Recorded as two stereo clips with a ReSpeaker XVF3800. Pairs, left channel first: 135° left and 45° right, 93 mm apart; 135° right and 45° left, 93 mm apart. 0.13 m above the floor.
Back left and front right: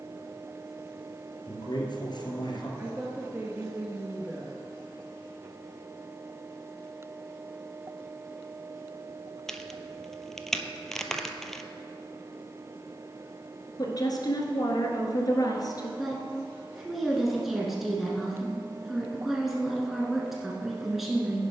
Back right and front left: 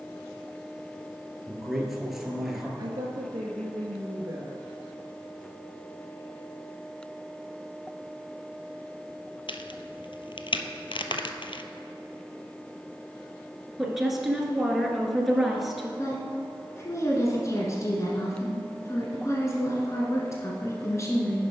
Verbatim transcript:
I'm grateful from my heart. Put just enough water over the rice to... But Cleo doesn't care to do that often, or it requires a lot of hard work to operate the machinery.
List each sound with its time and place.
1.5 s a man speaking: 130° left, 1.8 m
2.8 s a woman speaking: 10° left, 1.5 m
9.5 s a crack: 140° right, 0.6 m
13.8 s a woman speaking: 135° left, 1.6 m
16.0 s a woman speaking: 130° right, 1.4 m